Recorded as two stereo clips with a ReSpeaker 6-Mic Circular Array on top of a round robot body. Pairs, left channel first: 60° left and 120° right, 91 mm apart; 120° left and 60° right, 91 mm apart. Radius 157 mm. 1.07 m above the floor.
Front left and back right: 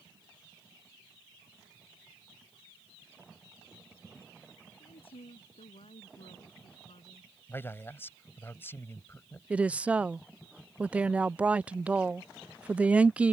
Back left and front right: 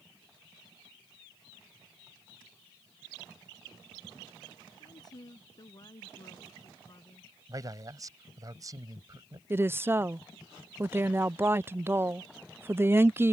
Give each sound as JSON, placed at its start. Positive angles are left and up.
{"t": 4.8, "sound": "a woman speaking", "azimuth_deg": 70}
{"t": 7.5, "sound": "a man speaking", "azimuth_deg": -10}
{"t": 9.5, "sound": "a woman speaking", "azimuth_deg": -65}